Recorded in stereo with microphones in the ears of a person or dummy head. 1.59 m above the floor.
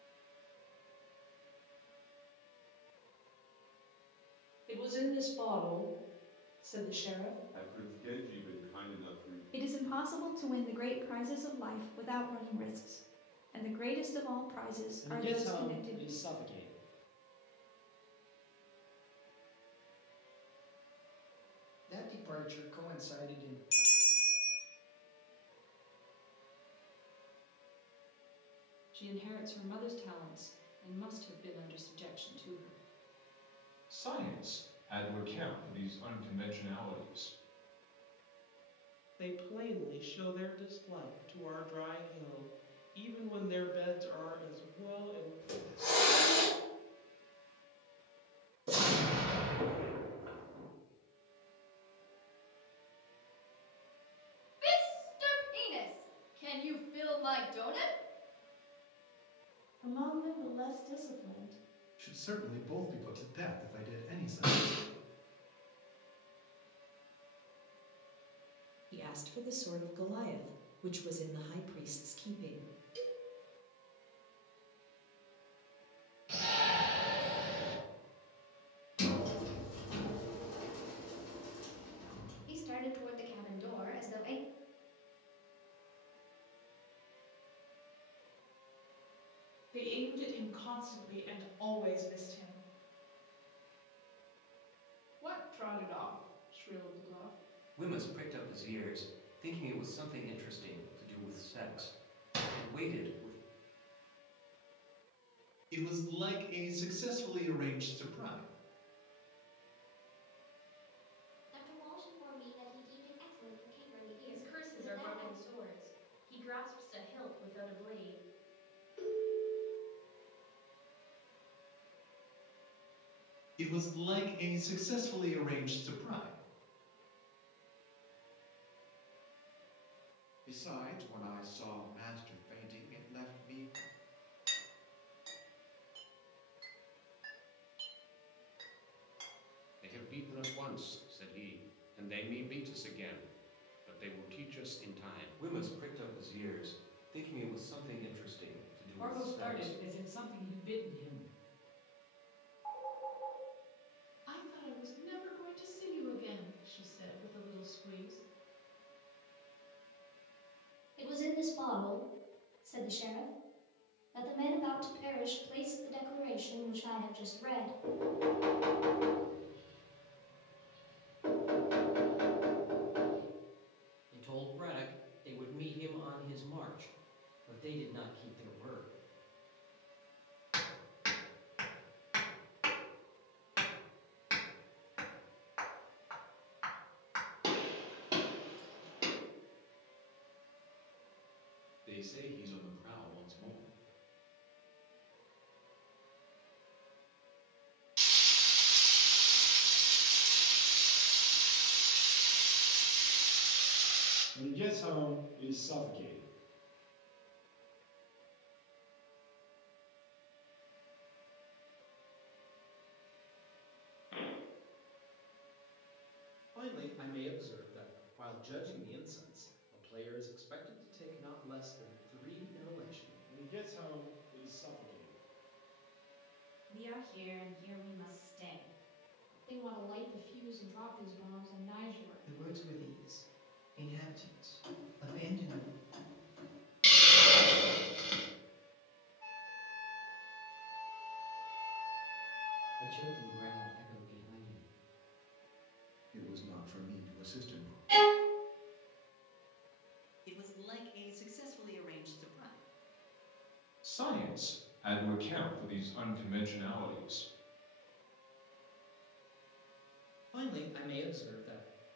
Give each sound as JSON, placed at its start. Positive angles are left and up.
{"t": 4.7, "sound": "a woman speaking", "side_deg": -15, "distance_m": 1.0}
{"t": 7.5, "sound": "a man speaking", "side_deg": 15, "distance_m": 0.8}
{"t": 9.5, "sound": "a woman speaking", "side_deg": 10, "distance_m": 0.5}
{"t": 15.0, "sound": "a man speaking", "side_deg": 25, "distance_m": 0.5}
{"t": 21.9, "sound": "a man speaking", "side_deg": 10, "distance_m": 0.8}
{"t": 23.7, "sound": "a bell", "side_deg": 80, "distance_m": 1.1}
{"t": 28.9, "sound": "a woman speaking", "side_deg": 35, "distance_m": 0.8}
{"t": 33.9, "sound": "a man speaking", "side_deg": -5, "distance_m": 1.3}
{"t": 39.2, "sound": "a woman speaking", "side_deg": 45, "distance_m": 0.6}
{"t": 45.4, "sound": "a hiss", "side_deg": 50, "distance_m": 0.8}
{"t": 48.7, "sound": "an explosion", "side_deg": -25, "distance_m": 0.5}
{"t": 54.6, "sound": "a shout", "side_deg": 80, "distance_m": 1.3}
{"t": 59.8, "sound": "a woman speaking", "side_deg": 70, "distance_m": 1.4}
{"t": 62.0, "sound": "a man speaking", "side_deg": 75, "distance_m": 1.4}
{"t": 64.4, "sound": "a snare drum", "side_deg": 25, "distance_m": 1.8}
{"t": 68.9, "sound": "a woman speaking", "side_deg": -60, "distance_m": 0.6}
{"t": 73.0, "sound": "a cowbell", "side_deg": -45, "distance_m": 1.2}
{"t": 76.3, "sound": "a shout", "side_deg": -50, "distance_m": 1.2}
{"t": 79.0, "sound": "a sliding door", "side_deg": 80, "distance_m": 1.3}
{"t": 82.5, "sound": "a woman speaking", "side_deg": 75, "distance_m": 1.1}
{"t": 89.7, "sound": "a woman speaking", "side_deg": 55, "distance_m": 0.9}
{"t": 95.2, "sound": "a woman speaking", "side_deg": -20, "distance_m": 1.0}
{"t": 97.8, "sound": "a man speaking", "side_deg": -40, "distance_m": 0.6}
{"t": 102.3, "sound": "a gunshot", "side_deg": -60, "distance_m": 0.8}
{"t": 105.7, "sound": "a man speaking", "side_deg": -30, "distance_m": 0.9}
{"t": 111.5, "sound": "a woman speaking", "side_deg": 20, "distance_m": 1.4}
{"t": 114.3, "sound": "a woman speaking", "side_deg": 60, "distance_m": 1.1}
{"t": 119.0, "sound": "a ringtone", "side_deg": 25, "distance_m": 1.5}
{"t": 123.6, "sound": "a man speaking", "side_deg": 75, "distance_m": 1.3}
{"t": 130.5, "sound": "a man speaking", "side_deg": 40, "distance_m": 0.8}
{"t": 133.7, "sound": "a clink", "side_deg": -30, "distance_m": 0.8}
{"t": 139.8, "sound": "a man speaking", "side_deg": -5, "distance_m": 0.5}
{"t": 145.4, "sound": "a man speaking", "side_deg": -20, "distance_m": 0.5}
{"t": 149.0, "sound": "a man speaking", "side_deg": 85, "distance_m": 0.6}
{"t": 152.6, "sound": "a phone ringing", "side_deg": 0, "distance_m": 1.5}
{"t": 154.3, "sound": "a woman speaking", "side_deg": 20, "distance_m": 1.7}
{"t": 161.0, "sound": "a woman speaking", "side_deg": 15, "distance_m": 1.6}
{"t": 167.8, "sound": "knocking", "side_deg": -15, "distance_m": 1.1}
{"t": 174.1, "sound": "a man speaking", "side_deg": -15, "distance_m": 1.2}
{"t": 180.5, "sound": "hammering", "side_deg": 10, "distance_m": 1.0}
{"t": 187.4, "sound": "a gunshot", "side_deg": -25, "distance_m": 1.0}
{"t": 191.9, "sound": "a man speaking", "side_deg": -25, "distance_m": 0.9}
{"t": 198.0, "sound": "frying", "side_deg": -40, "distance_m": 0.6}
{"t": 204.3, "sound": "a man speaking", "side_deg": 35, "distance_m": 0.7}
{"t": 214.1, "sound": "a pop", "side_deg": 65, "distance_m": 0.5}
{"t": 216.6, "sound": "a man speaking", "side_deg": -5, "distance_m": 0.6}
{"t": 223.3, "sound": "a man speaking", "side_deg": 15, "distance_m": 0.8}
{"t": 226.7, "sound": "a woman speaking", "side_deg": -55, "distance_m": 0.9}
{"t": 229.5, "sound": "a woman speaking", "side_deg": 25, "distance_m": 1.5}
{"t": 232.2, "sound": "a man speaking", "side_deg": 25, "distance_m": 1.5}
{"t": 234.6, "sound": "keys jangling", "side_deg": 30, "distance_m": 1.4}
{"t": 236.8, "sound": "a hiss", "side_deg": 5, "distance_m": 0.6}
{"t": 239.2, "sound": "a flute", "side_deg": 10, "distance_m": 0.5}
{"t": 242.8, "sound": "a man speaking", "side_deg": -20, "distance_m": 1.0}
{"t": 246.1, "sound": "a man speaking", "side_deg": -55, "distance_m": 0.9}
{"t": 247.9, "sound": "a violin", "side_deg": -55, "distance_m": 0.8}
{"t": 250.3, "sound": "a man speaking", "side_deg": 55, "distance_m": 0.5}
{"t": 253.8, "sound": "a man speaking", "side_deg": 65, "distance_m": 0.9}
{"t": 260.3, "sound": "a man speaking", "side_deg": 60, "distance_m": 0.8}